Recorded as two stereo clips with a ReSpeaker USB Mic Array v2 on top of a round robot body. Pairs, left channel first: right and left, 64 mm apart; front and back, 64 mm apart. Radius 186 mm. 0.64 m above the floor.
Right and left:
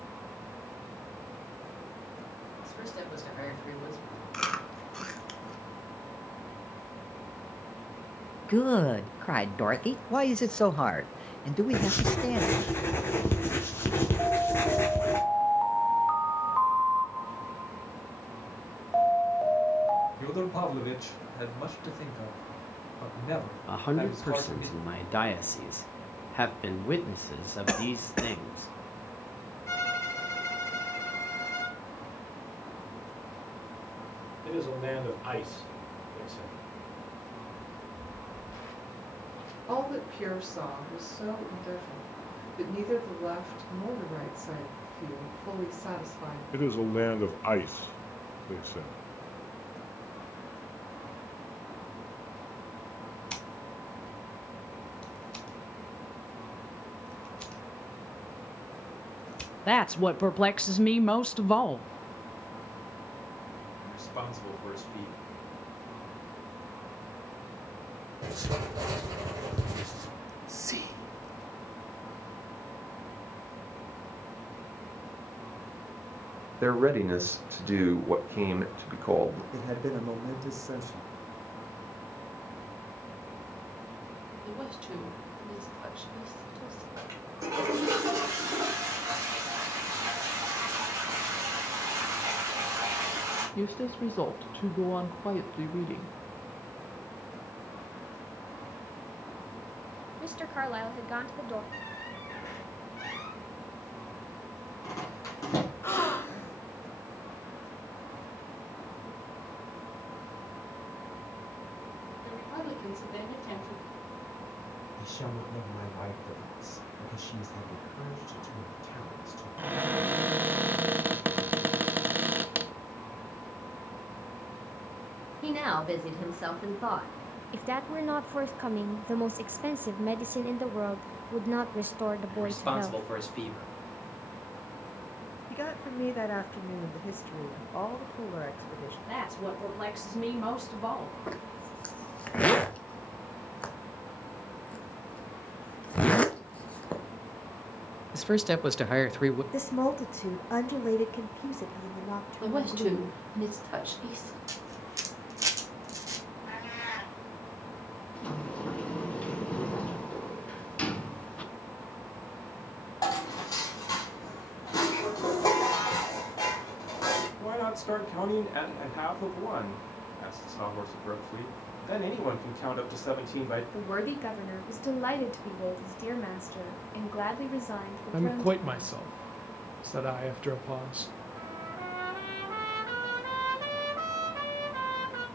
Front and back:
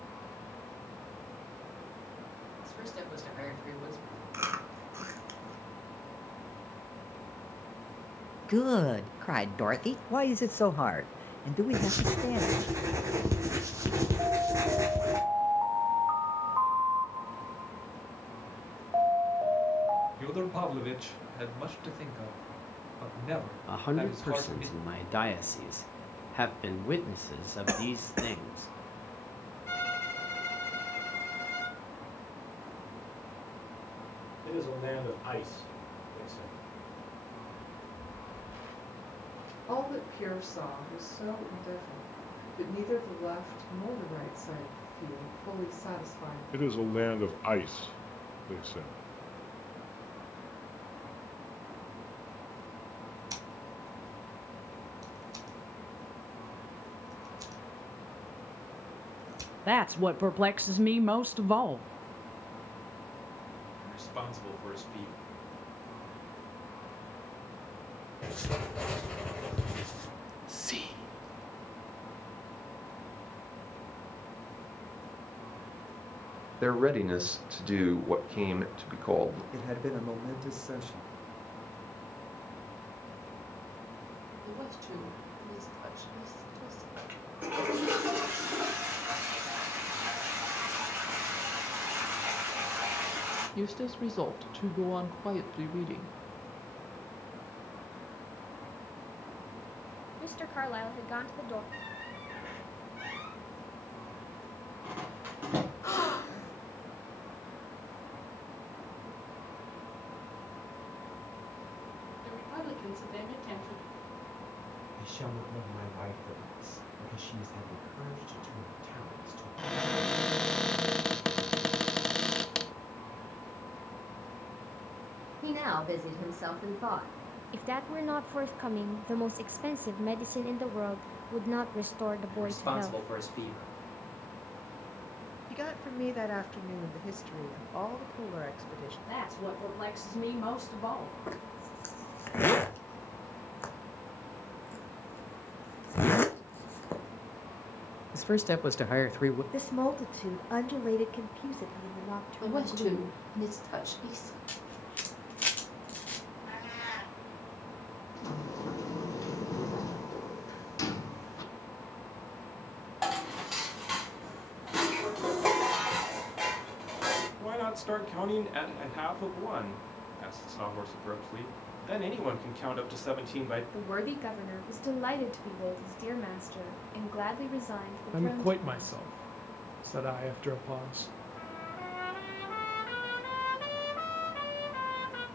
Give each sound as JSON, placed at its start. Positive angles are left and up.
{"t": 2.6, "sound": "a man speaking", "azimuth_deg": -85, "distance_m": 3.5}
{"t": 4.3, "sound": "chewing", "azimuth_deg": -165, "distance_m": 1.0}
{"t": 8.5, "sound": "a man speaking", "azimuth_deg": -65, "distance_m": 0.7}
{"t": 10.1, "sound": "a man speaking", "azimuth_deg": -20, "distance_m": 0.5}
{"t": 11.7, "sound": "writing", "azimuth_deg": -145, "distance_m": 0.6}
{"t": 14.2, "sound": "an alarm", "azimuth_deg": 175, "distance_m": 1.2}
{"t": 20.2, "sound": "a man speaking", "azimuth_deg": -100, "distance_m": 1.9}
{"t": 23.7, "sound": "a man speaking", "azimuth_deg": -45, "distance_m": 0.7}
{"t": 27.7, "sound": "a cough", "azimuth_deg": -155, "distance_m": 0.9}
{"t": 29.7, "sound": "a violin", "azimuth_deg": -50, "distance_m": 1.3}
{"t": 34.5, "sound": "a man speaking", "azimuth_deg": 15, "distance_m": 3.0}
{"t": 37.6, "sound": "footsteps", "azimuth_deg": -35, "distance_m": 0.6}
{"t": 39.7, "sound": "a woman speaking", "azimuth_deg": 10, "distance_m": 2.0}
{"t": 46.5, "sound": "a man speaking", "azimuth_deg": -60, "distance_m": 0.7}
{"t": 53.3, "sound": "scissors", "azimuth_deg": -165, "distance_m": 0.8}
{"t": 59.7, "sound": "a woman speaking", "azimuth_deg": -150, "distance_m": 0.6}
{"t": 63.8, "sound": "a man speaking", "azimuth_deg": -90, "distance_m": 2.5}
{"t": 68.2, "sound": "writing", "azimuth_deg": 75, "distance_m": 0.7}
{"t": 70.2, "sound": "whispering", "azimuth_deg": 100, "distance_m": 0.8}
{"t": 76.6, "sound": "a man speaking", "azimuth_deg": 120, "distance_m": 1.0}
{"t": 79.5, "sound": "a man speaking", "azimuth_deg": 105, "distance_m": 1.1}
{"t": 84.4, "sound": "a woman speaking", "azimuth_deg": 160, "distance_m": 1.7}
{"t": 87.0, "sound": "a toilet flushing", "azimuth_deg": 120, "distance_m": 0.5}
{"t": 93.6, "sound": "a woman speaking", "azimuth_deg": -80, "distance_m": 0.8}
{"t": 100.2, "sound": "a woman speaking", "azimuth_deg": 35, "distance_m": 0.9}
{"t": 101.7, "sound": "a squeak", "azimuth_deg": -125, "distance_m": 2.0}
{"t": 105.8, "sound": "a gasp", "azimuth_deg": -40, "distance_m": 0.8}
{"t": 112.2, "sound": "a woman speaking", "azimuth_deg": -70, "distance_m": 3.0}
{"t": 115.0, "sound": "a woman speaking", "azimuth_deg": -110, "distance_m": 3.0}
{"t": 119.6, "sound": "a cupboard door", "azimuth_deg": 70, "distance_m": 0.6}
{"t": 125.4, "sound": "a woman speaking", "azimuth_deg": 160, "distance_m": 1.2}
{"t": 127.5, "sound": "a woman speaking", "azimuth_deg": 135, "distance_m": 0.6}
{"t": 132.3, "sound": "a man speaking", "azimuth_deg": -20, "distance_m": 2.0}
{"t": 135.5, "sound": "a woman speaking", "azimuth_deg": -70, "distance_m": 0.7}
{"t": 139.1, "sound": "a woman speaking", "azimuth_deg": 10, "distance_m": 2.5}
{"t": 141.3, "sound": "a zipper", "azimuth_deg": -30, "distance_m": 1.0}
{"t": 148.1, "sound": "a man speaking", "azimuth_deg": 5, "distance_m": 0.6}
{"t": 149.5, "sound": "a woman speaking", "azimuth_deg": -55, "distance_m": 0.9}
{"t": 152.4, "sound": "a woman speaking", "azimuth_deg": 25, "distance_m": 2.0}
{"t": 154.5, "sound": "a camera shutter", "azimuth_deg": 65, "distance_m": 1.4}
{"t": 156.5, "sound": "a cat meowing", "azimuth_deg": -40, "distance_m": 1.5}
{"t": 158.2, "sound": "a sliding door", "azimuth_deg": -20, "distance_m": 0.7}
{"t": 163.0, "sound": "dishes clattering", "azimuth_deg": -95, "distance_m": 1.5}
{"t": 167.4, "sound": "a man speaking", "azimuth_deg": -85, "distance_m": 1.9}
{"t": 173.7, "sound": "a woman speaking", "azimuth_deg": -45, "distance_m": 1.4}
{"t": 178.1, "sound": "a man speaking", "azimuth_deg": 145, "distance_m": 0.6}
{"t": 181.3, "sound": "a trumpet", "azimuth_deg": 60, "distance_m": 2.5}